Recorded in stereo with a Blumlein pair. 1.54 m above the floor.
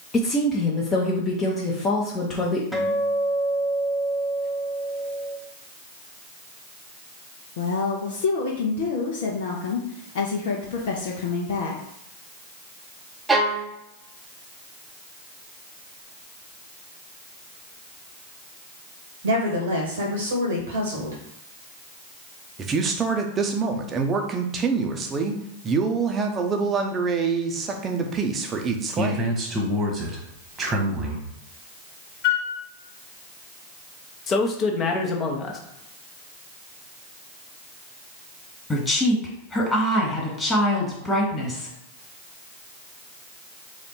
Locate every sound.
0.1 s a woman speaking: 20° left, 0.9 m
2.7 s a guitar: straight ahead, 1.0 m
7.6 s a woman speaking: 55° left, 0.8 m
13.3 s a violin: 10° right, 0.8 m
19.2 s a woman speaking: 65° right, 1.2 m
22.6 s a man speaking: 25° right, 0.8 m
29.0 s a man speaking: 20° right, 1.3 m
32.2 s a flute: 45° left, 1.1 m
34.3 s a man speaking: 25° left, 1.0 m
38.7 s a woman speaking: 15° left, 1.8 m